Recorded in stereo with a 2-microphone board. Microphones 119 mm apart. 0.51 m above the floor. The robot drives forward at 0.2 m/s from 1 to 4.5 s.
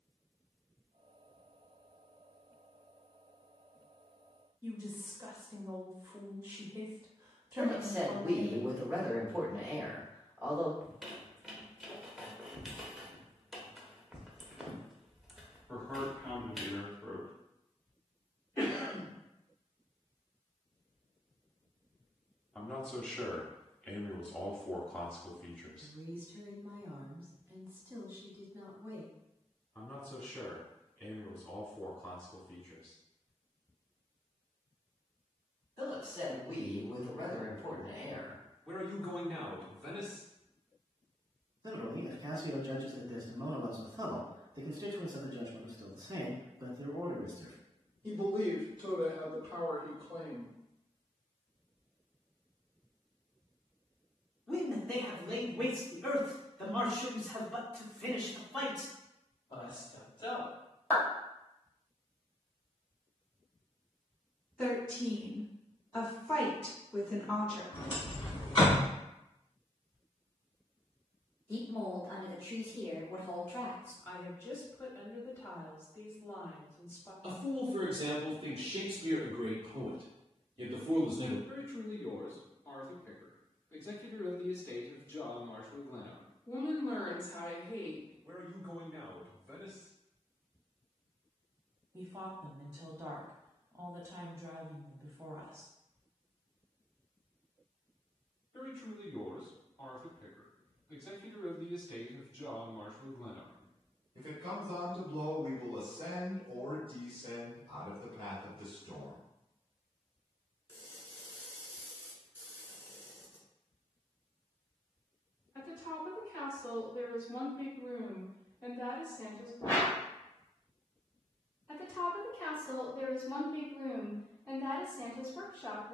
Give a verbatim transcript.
You disgusting old fool, she hissed. Kermit said we with a rather important air, although... Her heart pounded in her throat. I'm not so sure. Amy was all for classical features. I raised her in my arms, and still she did not wake. I'm not so sure. Amy was all for classical features. Philip said we with a rather important air. Where are you going now? To Venice? Similarly, if Cassio judges that Desdemona loves Othello, the constituents of the judgment are still the same, but their order is different. He believed Tota had the power he claimed. When they have laid waste the earth, the Martians have but to finish the fight. I stepped up. Thirteen. A fight with an otter. Deep mold under the trees here would hold tracks. I have just put under the tiles these lines and spots. A fool, for example, thinks Shakespeare a great poet. Yet the fool is never. Very truly yours, Arthur Picker, executor of the estate of John Marshall Glenham. Woman learns how I hate. Where are you going now? To Venice? We fought them until dark, all the time driving them before us. Very truly yours, Arthur Picker, executor of the estate of John Marshall Glenham. If it comes on to blow, we will ascend or descend out of the path of the storm. At the top of the castle, there is one big room, and that is Santa's room. At the top of the castle, there is one big room, and that is Santa's workshop.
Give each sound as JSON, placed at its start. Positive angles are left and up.
{"t": 4.6, "sound": "a woman speaking", "side_deg": -20, "distance_m": 0.6}
{"t": 7.6, "sound": "a woman speaking", "side_deg": -15, "distance_m": 1.2}
{"t": 10.8, "sound": "a squeak", "side_deg": -5, "distance_m": 0.6}
{"t": 15.7, "sound": "a man speaking", "side_deg": 10, "distance_m": 1.7}
{"t": 18.6, "sound": "a cough", "side_deg": 20, "distance_m": 1.4}
{"t": 22.6, "sound": "a man speaking", "side_deg": 10, "distance_m": 0.7}
{"t": 25.8, "sound": "a woman speaking", "side_deg": -20, "distance_m": 0.7}
{"t": 29.8, "sound": "a man speaking", "side_deg": 25, "distance_m": 1.4}
{"t": 35.8, "sound": "a woman speaking", "side_deg": 35, "distance_m": 1.7}
{"t": 38.7, "sound": "a man speaking", "side_deg": 5, "distance_m": 0.9}
{"t": 41.6, "sound": "a man speaking", "side_deg": -30, "distance_m": 0.8}
{"t": 48.0, "sound": "a woman speaking", "side_deg": -25, "distance_m": 1.5}
{"t": 54.5, "sound": "a man speaking", "side_deg": 5, "distance_m": 1.0}
{"t": 59.5, "sound": "a man speaking", "side_deg": 40, "distance_m": 1.4}
{"t": 60.9, "sound": "a clap", "side_deg": 15, "distance_m": 1.6}
{"t": 64.6, "sound": "a woman speaking", "side_deg": 10, "distance_m": 0.9}
{"t": 67.7, "sound": "a sliding door", "side_deg": 45, "distance_m": 1.5}
{"t": 71.5, "sound": "a woman speaking", "side_deg": 20, "distance_m": 0.8}
{"t": 74.0, "sound": "a woman speaking", "side_deg": 20, "distance_m": 0.9}
{"t": 77.2, "sound": "a man speaking", "side_deg": -45, "distance_m": 1.3}
{"t": 81.5, "sound": "a man speaking", "side_deg": 20, "distance_m": 0.7}
{"t": 86.5, "sound": "a woman speaking", "side_deg": 25, "distance_m": 1.1}
{"t": 88.2, "sound": "a man speaking", "side_deg": 15, "distance_m": 1.9}
{"t": 91.9, "sound": "a woman speaking", "side_deg": -25, "distance_m": 0.7}
{"t": 98.5, "sound": "a man speaking", "side_deg": 35, "distance_m": 0.9}
{"t": 104.2, "sound": "a man speaking", "side_deg": -45, "distance_m": 1.7}
{"t": 110.7, "sound": "crushing", "side_deg": 25, "distance_m": 1.2}
{"t": 115.5, "sound": "a woman speaking", "side_deg": 30, "distance_m": 1.2}
{"t": 119.6, "sound": "a whoosh", "side_deg": 20, "distance_m": 1.3}
{"t": 121.7, "sound": "a woman speaking", "side_deg": 15, "distance_m": 1.3}